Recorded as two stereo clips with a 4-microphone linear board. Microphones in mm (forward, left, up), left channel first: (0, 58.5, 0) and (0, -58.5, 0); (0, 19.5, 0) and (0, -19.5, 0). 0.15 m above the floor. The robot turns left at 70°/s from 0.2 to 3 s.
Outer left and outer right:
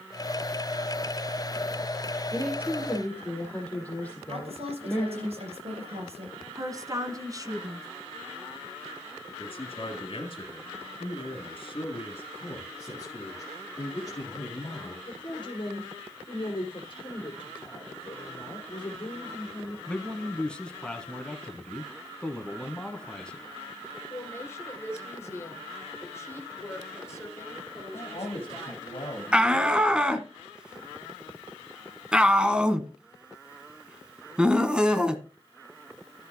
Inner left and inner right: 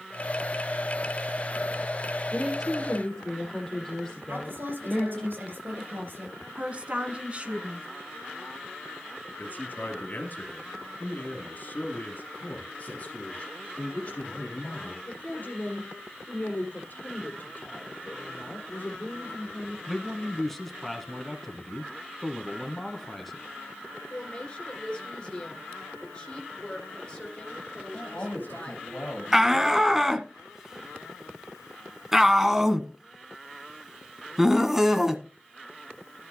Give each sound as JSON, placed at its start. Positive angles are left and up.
{"t": 2.3, "sound": "a woman speaking", "azimuth_deg": -145, "distance_m": 4.5}
{"t": 4.3, "sound": "a woman speaking", "side_deg": -60, "distance_m": 4.5}
{"t": 6.5, "sound": "a woman speaking", "side_deg": -30, "distance_m": 1.2}
{"t": 9.4, "sound": "a man speaking", "side_deg": 50, "distance_m": 2.5}
{"t": 12.3, "sound": "a man speaking", "side_deg": 30, "distance_m": 4.5}
{"t": 15.1, "sound": "a woman speaking", "side_deg": 40, "distance_m": 4.5}
{"t": 19.9, "sound": "a man speaking", "side_deg": 5, "distance_m": 1.3}
{"t": 23.9, "sound": "a woman speaking", "side_deg": 25, "distance_m": 2.5}
{"t": 27.9, "sound": "a man speaking", "side_deg": 55, "distance_m": 3.5}
{"t": 29.3, "sound": "a shout", "side_deg": -10, "distance_m": 1.1}